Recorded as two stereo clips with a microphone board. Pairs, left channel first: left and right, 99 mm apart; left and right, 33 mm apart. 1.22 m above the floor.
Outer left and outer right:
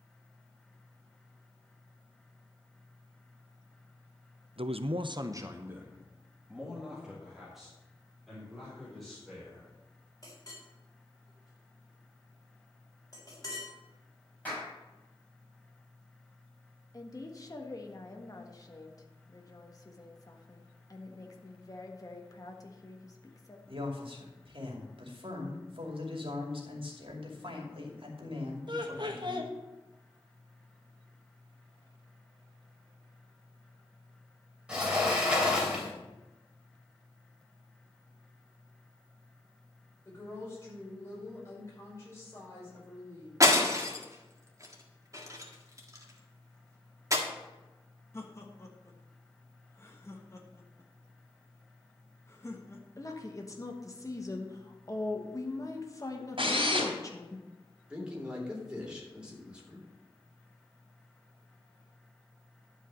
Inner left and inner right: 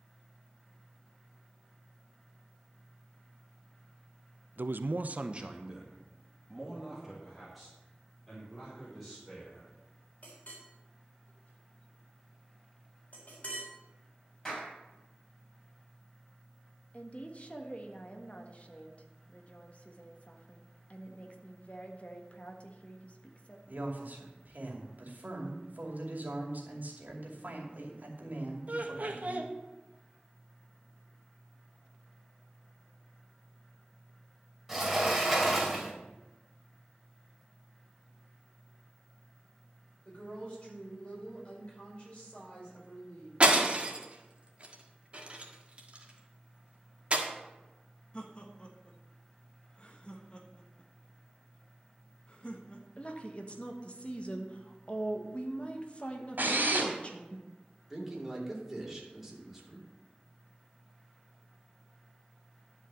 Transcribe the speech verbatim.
There was more sunshine then, more laughter perhaps, and blacker despair. Indeed, Shahri, I am not ashamed, rejoined Suzanne softly, and it makes me very, very proud to hear you speak so. The officer, pale but firm, folded his arms and stared defiantly at the man before him. The girls drew little unconscious sighs of relief. Lucky it's not the season, or we might find nothing catching. Drinking like a fish, Missus Whisper.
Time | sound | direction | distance
4.6 | a man speaking | 70° right (ahead or behind) | 0.6 m
10.2 | a clink | 40° left (ahead or behind) | 3.5 m
14.4 | a clap | 15° left (ahead or behind) | 6.5 m
16.9 | a woman speaking | 40° left (ahead or behind) | 1.4 m
23.7 | a man speaking | 65° right (ahead or behind) | 2.5 m
28.7 | laughter | 50° right (ahead or behind) | 1.7 m
34.7 | a sliding door | 10° right (ahead or behind) | 3 m
40.0 | a woman speaking | 30° left (ahead or behind) | 5.5 m
43.4 | breaking glass | 35° right (ahead or behind) | 1.5 m
48.1 | laughter | 30° left (ahead or behind) | 1.4 m
53.0 | a woman speaking | 35° left (ahead or behind) | 1.3 m
56.4 | a drill | 65° right (ahead or behind) | 3.5 m
57.9 | a man speaking | 10° right (ahead or behind) | 3 m